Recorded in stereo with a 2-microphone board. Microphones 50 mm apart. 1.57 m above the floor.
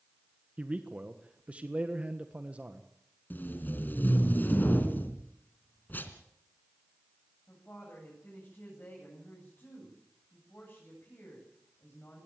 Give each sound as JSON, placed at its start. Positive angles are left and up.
{"t": 0.6, "sound": "a man speaking", "side_deg": -25, "distance_m": 1.5}
{"t": 3.3, "sound": "tape being pulled", "side_deg": 40, "distance_m": 2.5}
{"t": 7.5, "sound": "a woman speaking", "side_deg": 40, "distance_m": 9.5}